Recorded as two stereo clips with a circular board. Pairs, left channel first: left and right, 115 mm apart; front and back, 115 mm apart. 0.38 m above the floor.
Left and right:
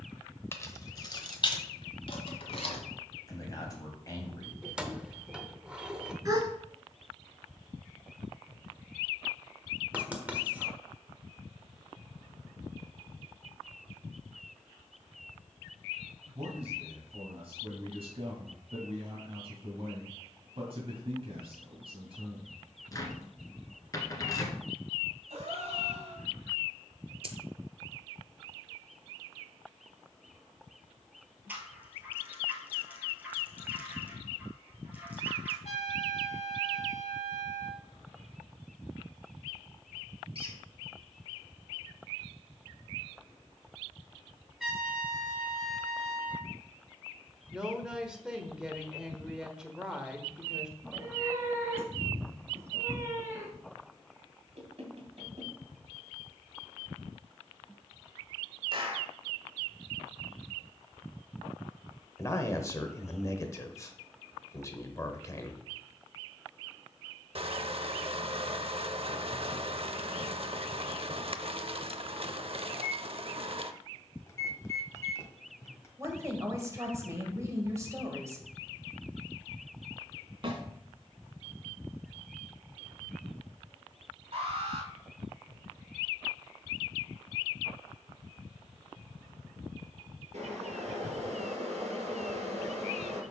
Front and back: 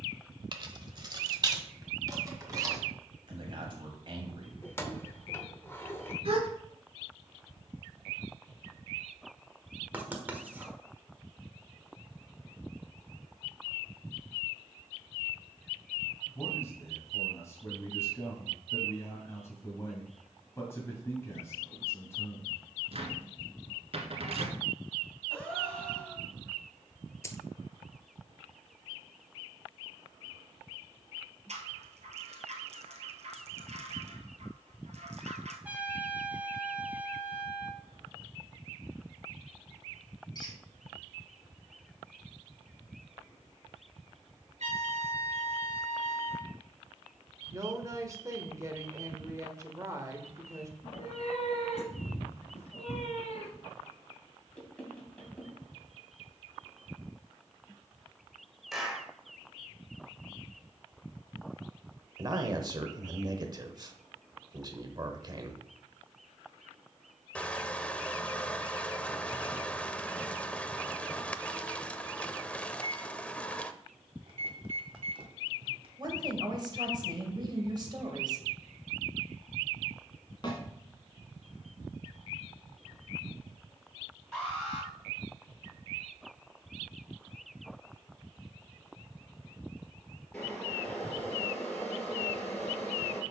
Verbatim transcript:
And the gods were angry. What is there for us when we discover that we are out of the way, but to bethink ourselves and turn? No nice thing getting angry at your ride because... And I answer in the negative, continued Barbicane. One thing always strikes me in reading your stories.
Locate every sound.
0.5 s keys jangling: 150° left, 0.9 m; by 2.8 s 120° left, 2 m
3.3 s a man speaking: 145° left, 2.5 m
4.6 s keys jangling: 20° right, 0.9 m
6.2 s a gasp: 150° right, 1.6 m
9.9 s writing: 140° right, 1.4 m
16.4 s a man speaking: 65° right, 2.0 m
22.9 s a cupboard door: 150° left, 1.7 m
25.3 s a gasp: 80° right, 2 m
27.2 s a dropped coin: 65° right, 0.7 m
31.5 s a rattle: 165° right, 1.5 m
35.6 s a trumpet: 105° left, 1.1 m
40.4 s a squeak: 55° right, 2 m
44.6 s a trumpet: straight behind, 3.5 m
47.5 s a woman speaking: 165° right, 1.2 m
50.8 s a cat meowing: 25° right, 2.5 m
54.6 s knocking: 80° right, 2.5 m
58.7 s a clap: 95° right, 1.5 m
62.2 s a man speaking: 140° left, 1.1 m
67.3 s crushing: 75° right, 0.6 m
72.7 s a microwave: 155° left, 1.5 m
76.0 s a woman speaking: 145° right, 2 m
80.4 s a snare drum: 50° right, 1.9 m
84.3 s an alarm: 80° right, 3.5 m
90.3 s boiling: 75° right, 3.5 m